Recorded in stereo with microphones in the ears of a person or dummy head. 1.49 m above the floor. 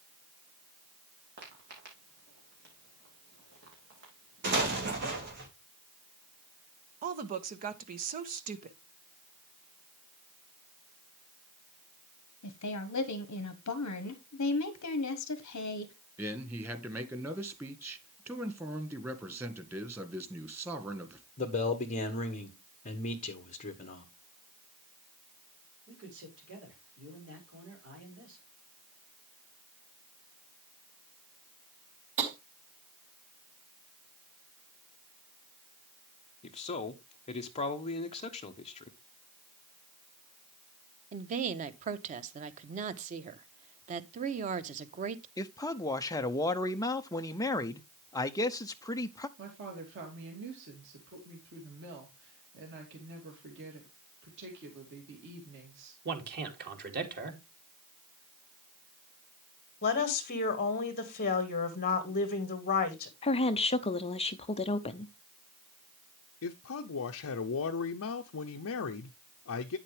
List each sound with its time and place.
1.4 s footsteps: 45° right (ahead or behind), 4 m; by 5.1 s 70° right (ahead or behind), 5 m
4.4 s an explosion: 50° right (ahead or behind), 2.5 m
7.0 s a woman speaking: 40° right (ahead or behind), 1.0 m
12.4 s a woman speaking: 60° left (ahead or behind), 1.2 m
16.2 s a man speaking: 15° right (ahead or behind), 1.6 m
21.4 s a man speaking: 35° left (ahead or behind), 1.4 m
25.9 s a man speaking: 65° right (ahead or behind), 5 m
32.2 s tapping: 40° right (ahead or behind), 3.5 m
36.4 s a man speaking: 30° left (ahead or behind), 1.0 m
41.1 s a woman speaking: 40° right (ahead or behind), 0.9 m
45.4 s a man speaking: 15° left (ahead or behind), 0.5 m
49.4 s a woman speaking: 65° right (ahead or behind), 2.5 m
56.0 s a man speaking: 55° right (ahead or behind), 2.5 m
59.8 s a woman speaking: 40° left (ahead or behind), 1.8 m
63.2 s a woman speaking: 25° left (ahead or behind), 0.6 m
66.4 s a man speaking: 60° left (ahead or behind), 0.6 m